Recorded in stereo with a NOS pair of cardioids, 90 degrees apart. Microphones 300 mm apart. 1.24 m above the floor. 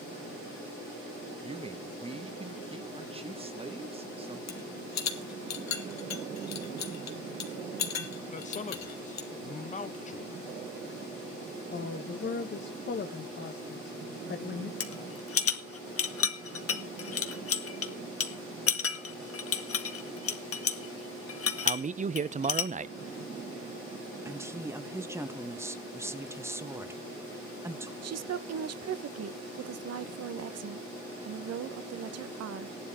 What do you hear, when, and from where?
1.4 s a man speaking: 20° right, 1.5 m
4.5 s a rattle: 65° left, 2 m
8.2 s a man speaking: 25° left, 0.6 m
11.7 s a woman speaking: 40° left, 1.1 m
14.8 s a rattle: 50° left, 1.8 m
21.6 s a man speaking: 25° right, 0.8 m
24.2 s a woman speaking: 10° right, 1.4 m
28.0 s a woman speaking: 60° right, 1.3 m